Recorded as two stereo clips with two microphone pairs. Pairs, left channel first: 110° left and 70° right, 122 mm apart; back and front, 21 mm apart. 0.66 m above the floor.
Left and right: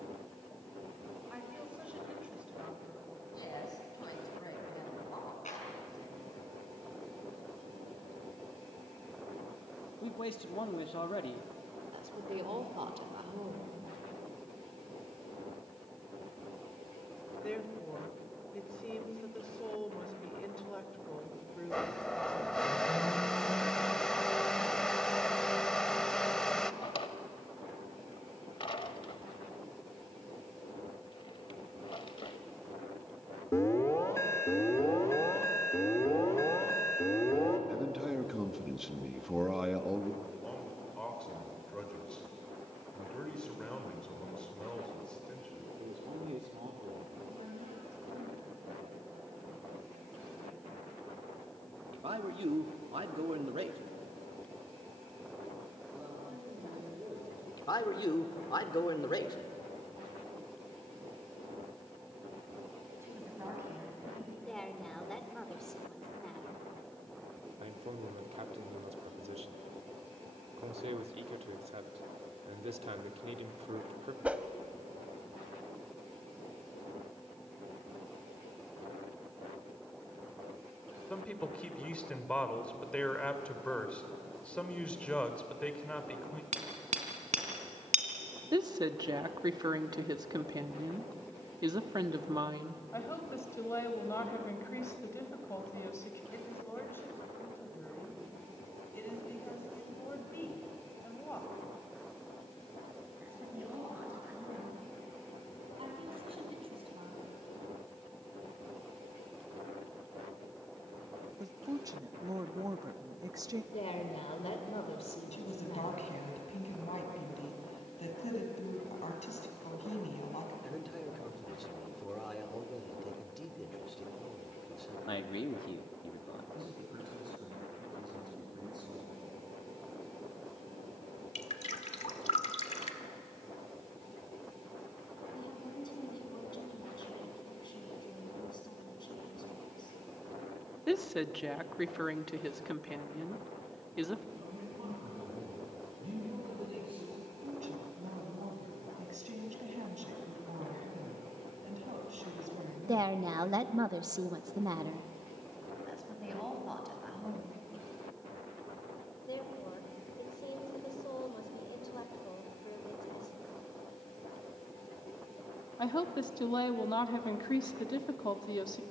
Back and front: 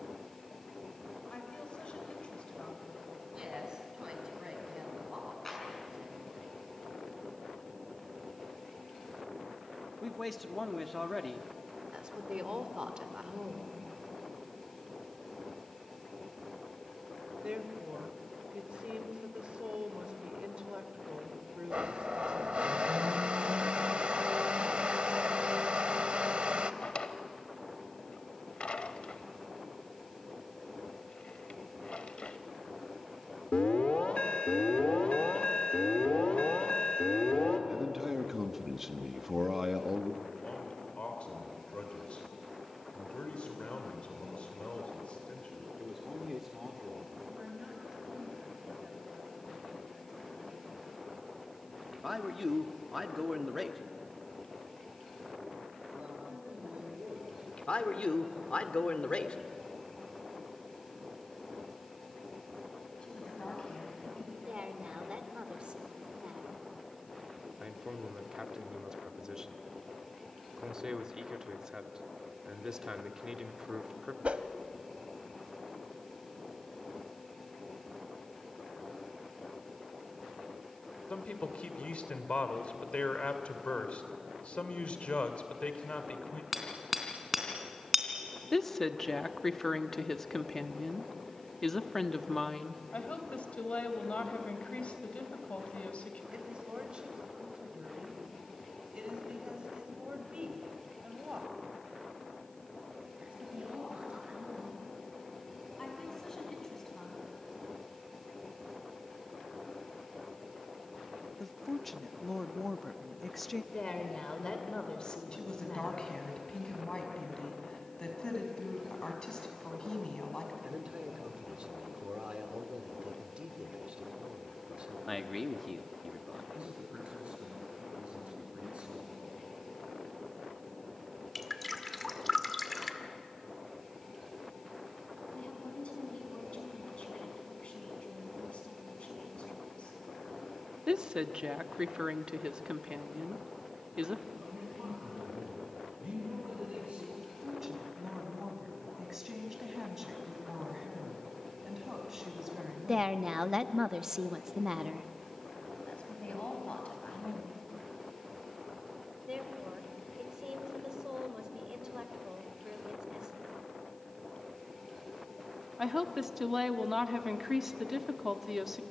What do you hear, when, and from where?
1.3 s a woman speaking: 150° right, 3.5 m
3.3 s a woman speaking: 55° left, 5.5 m
5.5 s a clap: 105° left, 6.5 m
10.0 s a man speaking: 95° left, 1.0 m
11.9 s a woman speaking: 35° right, 2.5 m
17.4 s a woman speaking: 30° left, 1.7 m
21.7 s a blender: 25° left, 1.0 m
26.8 s a drawer: 155° left, 1.3 m
33.5 s an alarm: 175° left, 2 m
37.7 s a man speaking: 10° left, 1.1 m
40.2 s a man speaking: 170° right, 3 m
45.8 s a man speaking: 75° right, 1.9 m
47.3 s a woman speaking: 65° right, 4.5 m
51.9 s a man speaking: 80° right, 1.0 m
55.9 s a man speaking: 5° left, 8.5 m
57.6 s a man speaking: 160° left, 1.6 m
63.0 s a woman speaking: 140° right, 4.5 m
64.5 s a woman speaking: 25° left, 2.5 m
67.6 s a man speaking: 50° right, 1.5 m
74.2 s a whoosh: 10° left, 1.1 m
81.1 s a man speaking: 170° right, 2 m
86.5 s hammering: 80° right, 3 m
88.5 s a woman speaking: 110° right, 1.0 m
92.9 s a woman speaking: 175° left, 3 m
96.3 s a woman speaking: 40° left, 4 m
103.2 s a woman speaking: straight ahead, 9 m
105.8 s a woman speaking: 110° right, 6 m
111.4 s a woman speaking: 100° right, 0.7 m
113.7 s a woman speaking: 135° left, 2.5 m
115.3 s a woman speaking: 135° left, 5 m
120.6 s a man speaking: 25° left, 2 m
125.1 s a man speaking: 100° left, 1.0 m
126.5 s a man speaking: 20° right, 6.5 m
131.3 s dripping: 95° left, 1.9 m
135.3 s a woman speaking: 160° left, 5.5 m
140.9 s a woman speaking: 20° left, 0.9 m
144.4 s a man speaking: 25° right, 5 m
147.2 s a woman speaking: 70° right, 5 m
152.9 s a woman speaking: 35° right, 0.9 m
155.9 s a woman speaking: 160° right, 5 m
159.3 s a woman speaking: 55° left, 2.5 m
165.8 s a woman speaking: 70° left, 1.3 m